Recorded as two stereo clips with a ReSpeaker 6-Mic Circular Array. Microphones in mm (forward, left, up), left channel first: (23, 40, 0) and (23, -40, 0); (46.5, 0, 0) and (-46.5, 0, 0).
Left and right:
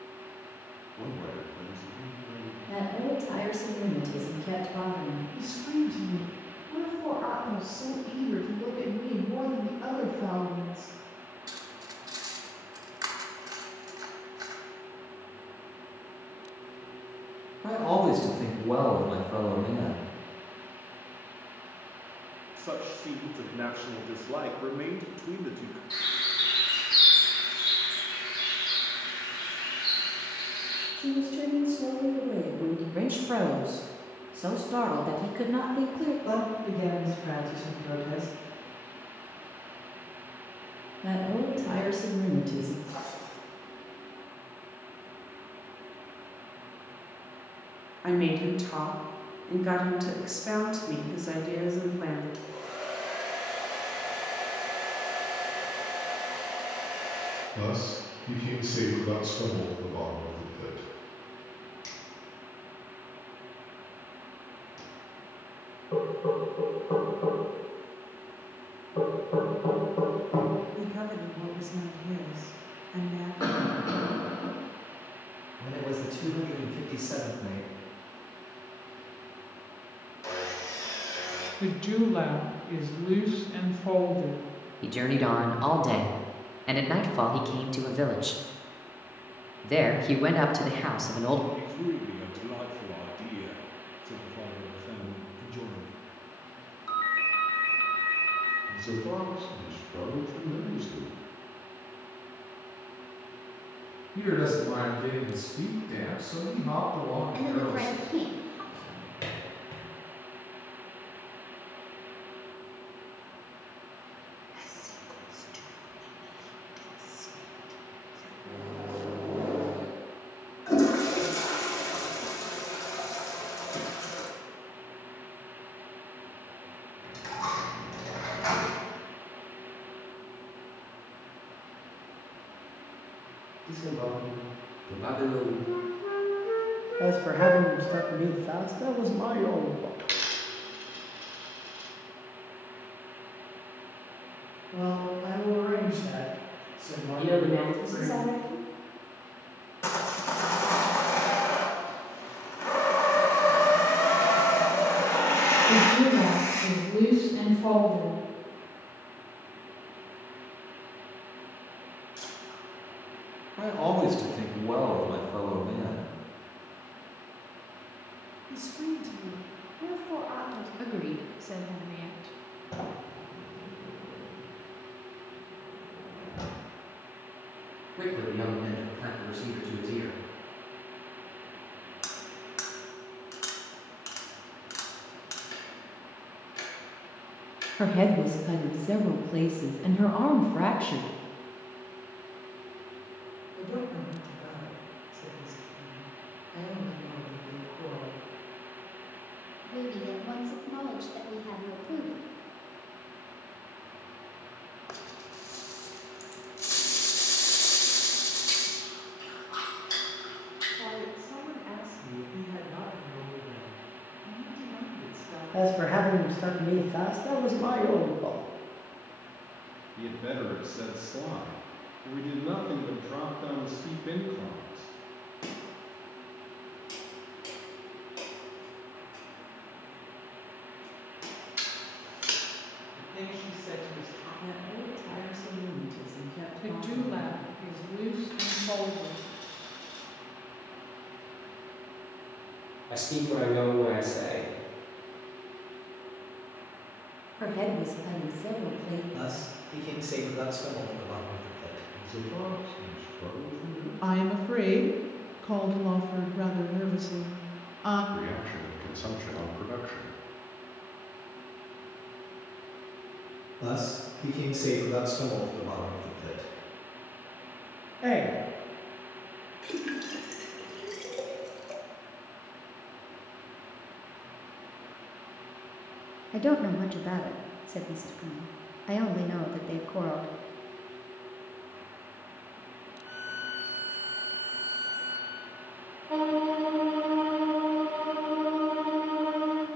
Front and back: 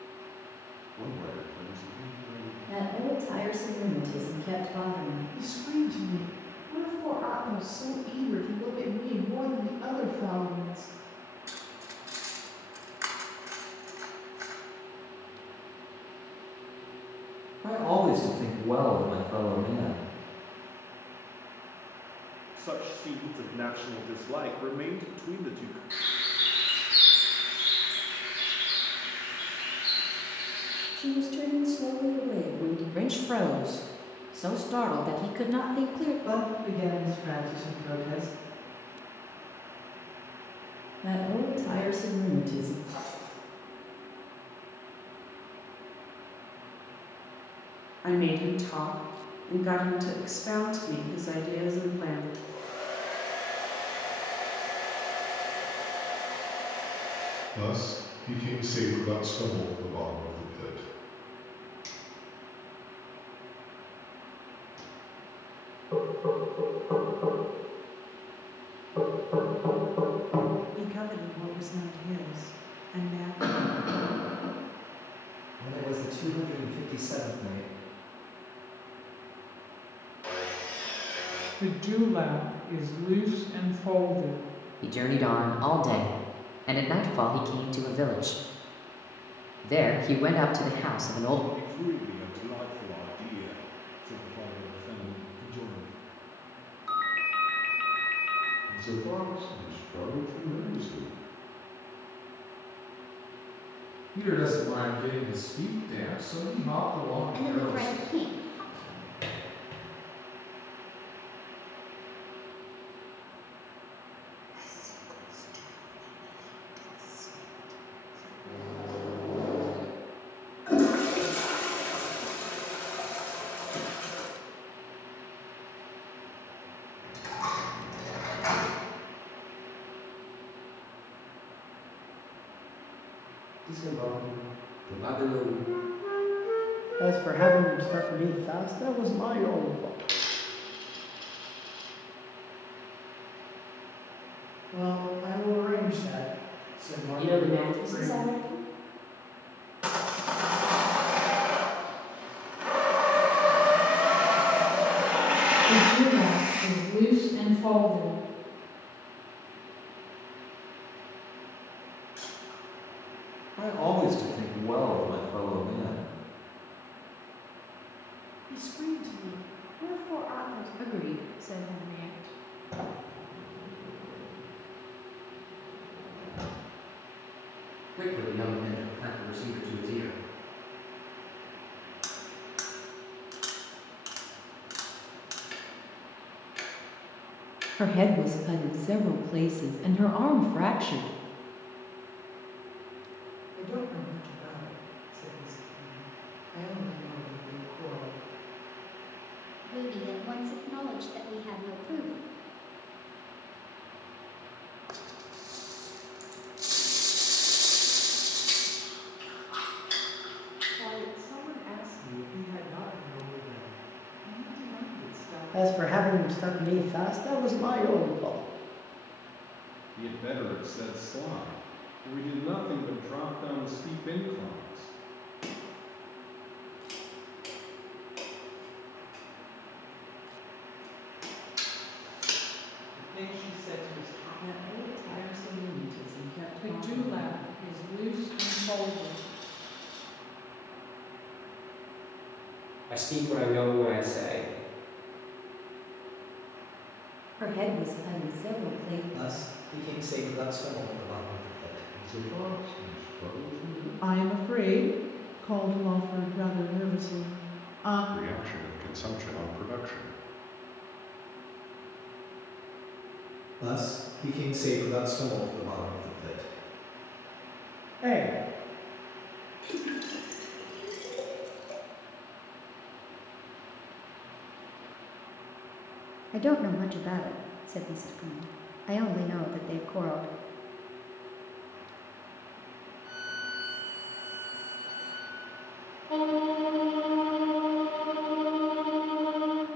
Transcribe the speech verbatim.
That old tiresome rheumatism kept bothering me. He screamed to me, "Wherefore art thou so eager to look at me more than the other foul ones?" Try always to think well of my fellow man. Such seeds of national dislike remained between the two countries. She was turning slowly away when Grinch froze, so startled that he could not think clearly. Bud began his practice with protest. That old tiresome rheumatism. I made him talk and got him to expound to me his ideas and plans. Thus, he came safe without stumble to the bottom of the pit. He coveted what was not his, and now... When it was the two hundred fifty-seventh night... The dewlap is loose and folded. He journeyed on all day, and at nightfall he came to a village. There he went up to the house of an old... It's really a delightful idea, said the father of the family, enjoying it. The fox is traveling tremendously. Peter doesn't mind getting his feet damp, so he hopped along and then we cried, heh. As for having stuff made fast, that was my own fault. Well, I will arrange that, said Martin. You know the mattresses already? The dewlap is loose and folded. Try always to think well of my fellow man. He screamed to me, "Wherefore art thou..." Agreed, said Henriette. Quickly the young inventor clamped the receiver to his ear. Her head was cut in several places and her arm fractured. I don't know much about it, said Missus King. I only know that they quarreled. Will you then once acknowledge that we have no proof? Why, someone asked me if he had not been over them, and he denied it stoutly. As for having stuff made fast, that was my own fault. He had better have said slide, for we did nothing but drop down the steep inclines. Then she said to his top, that old tiresome rheumatism kept bothering me. The dewlap is loose and folded. I speak what I know when I say. Her head was cut in several places. Thus, he came safe without stumble to the bottom of the pit. The fox is traveling tremendously. I am afraid, called Lawford rather nervously. Uh, Reaction of consumption on production. Thus, he came safe without stumble to the bottom of the pit. Egg. I don't know much about it, said Missus Green. I only know that they've quarreled.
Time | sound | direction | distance
1.0 | a man speaking | 140° left | 1.1 m
2.7 | a woman speaking | 125° left | 1.5 m
5.3 | a woman speaking | 170° left | 2 m
11.5 | cutlery clinking | 125° right | 0.5 m
17.6 | a man speaking | 175° left | 0.8 m
22.6 | a man speaking | 130° right | 0.7 m
25.9 | a bird | 115° left | 2.0 m
31.0 | a woman speaking | 85° right | 1.0 m
32.9 | a woman speaking | 105° right | 0.5 m
36.2 | a man speaking | 105° left | 2 m
41.0 | a woman speaking | 20° left | 0.8 m
42.9 | a drawer | 135° left | 2.5 m
48.0 | a woman speaking | 10° right | 1.0 m
52.3 | a hair dryer | 15° right | 1.2 m
57.5 | a man speaking | 80° left | 2.5 m
61.8 | a finger snap | 130° left | 2.0 m
65.9 | knocking | 95° left | 1.6 m
70.8 | a woman speaking | 100° right | 0.8 m
73.4 | a cough | 50° left | 1.5 m
75.6 | a man speaking | 170° left | 2.5 m
80.2 | sawing | 65° left | 0.7 m
81.6 | a woman speaking | 160° left | 0.7 m
84.8 | a man speaking | 5° left | 0.6 m
91.6 | a man speaking | 15° left | 0.6 m
96.9 | a ringtone | 90° left | 0.9 m
98.7 | a man speaking | 10° right | 1.4 m
104.2 | a man speaking | 25° left | 2.5 m
107.3 | a woman speaking | 45° right | 1.0 m
108.7 | a drawer | 50° left | 1.3 m
114.5 | whispering | 170° right | 0.7 m
118.5 | a microwave | 30° right | 0.7 m
120.7 | a toilet flushing | 60° left | 0.7 m
127.0 | a dropped coin | 50° left | 1.6 m
133.7 | a man speaking | 165° left | 1.6 m
135.6 | a flute | 65° left | 1.1 m
137.0 | a man speaking | 55° right | 0.7 m
140.0 | a dropped coin | 155° right | 0.9 m
144.7 | a man speaking | 85° left | 1.4 m
147.2 | a woman speaking | 145° left | 1.7 m
149.8 | sawing | 115° left | 0.6 m
155.7 | a woman speaking | 50° left | 1.9 m
162.2 | a camera shutter | 65° left | 1.6 m
163.6 | a man speaking | 5° left | 1.0 m
168.5 | a woman speaking | 65° right | 0.9 m
170.8 | a woman speaking | 5° left | 0.6 m
172.7 | a sliding door | 125° left | 0.9 m
178.0 | a man speaking | 140° right | 1.4 m
182.0 | cutlery clinking | 135° left | 0.6 m
185.5 | ticking | 95° left | 0.9 m
187.8 | a woman speaking | 60° left | 0.5 m
193.6 | a woman speaking | 75° left | 1.5 m
199.6 | a woman speaking | 100° left | 0.9 m
204.9 | a rattle | 140° left | 0.5 m
208.5 | chewing | 65° left | 2.5 m
210.8 | a woman speaking | 135° right | 1.0 m
215.5 | a man speaking | 75° left | 0.8 m
220.0 | a man speaking | 40° right | 0.7 m
225.4 | chopping | 90° left | 1.6 m
231.6 | scissors | 150° right | 1.0 m
232.9 | a woman speaking | 175° right | 2.5 m
234.4 | a woman speaking | 50° left | 0.8 m
236.6 | a woman speaking | 20° left | 1.0 m
238.3 | a dropped coin | 30° left | 1.6 m
242.9 | a man speaking | 110° left | 1.6 m
247.4 | a woman speaking | 130° left | 0.9 m
249.1 | a man speaking | straight behind | 1.6 m
251.9 | a man speaking | 155° left | 1.8 m
254.0 | a woman speaking | 5° left | 0.6 m
258.1 | a man speaking | 75° left | 0.8 m
263.6 | a man speaking | 125° left | 2.5 m
268.0 | a man speaking | straight behind | 0.8 m
269.6 | a splash | 5° right | 0.7 m
276.3 | a woman speaking | 45° left | 0.5 m
283.0 | a violin | 140° left | 2.5 m
286.1 | a violin | 20° right | 0.6 m